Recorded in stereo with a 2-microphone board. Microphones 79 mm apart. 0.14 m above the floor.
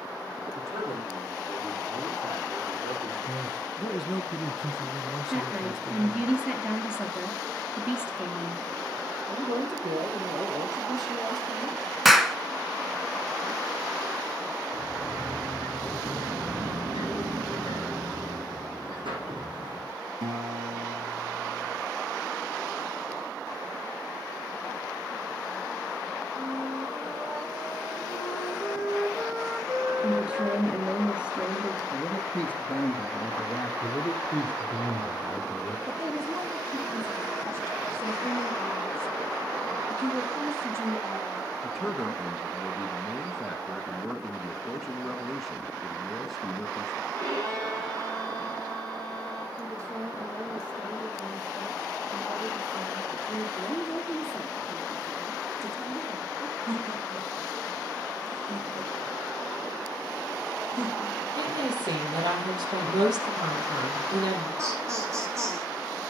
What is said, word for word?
There is no pity considering most of the when Beauty sat down to supper, the Beast came in. I'm going to bed, and I want to wish you all for In return, a nameless stranger, a little priest bound him like a rat. A little priest bound him like a rat. But there was no one to answer the question, so bring it on. If you were forced to do all... The turbine engine will be the main factor in working the approaching revolution in the World Steamer Festival. In return, a nameless stranger came back and ordered the son and he blamed over himself to tell me that. It may seem that I have spent most of my time in a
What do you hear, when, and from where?
0.6 s a man speaking: 50° right (ahead or behind), 6.5 m
3.3 s a man speaking: 5° right (ahead or behind), 1.2 m
5.3 s a woman speaking: 15° right (ahead or behind), 2 m
9.3 s a man speaking: 50° right (ahead or behind), 3 m
12.1 s a clap: 5° right (ahead or behind), 1.0 m
14.7 s a sliding door: 80° right, 4.5 m
20.2 s a guitar: 65° right (ahead or behind), 2 m
26.4 s a flute: 40° right (ahead or behind), 4 m
30.0 s a woman speaking: 15° right (ahead or behind), 2 m
31.9 s a man speaking: 20° left (ahead or behind), 1.9 m
33.8 s a man speaking: 15° left (ahead or behind), 1.5 m
35.9 s a woman speaking: 30° right (ahead or behind), 4 m
41.6 s a man speaking: centre (ahead or behind), 1.1 m
47.1 s a violin: 55° right (ahead or behind), 5 m
49.6 s a woman speaking: 45° right (ahead or behind), 5.5 m
53.3 s a woman speaking: 5° left (ahead or behind), 1.7 m
56.7 s laughter: 40° right (ahead or behind), 5 m
61.4 s a woman speaking: 60° right (ahead or behind), 4 m
64.6 s laughter: 40° right (ahead or behind), 8 m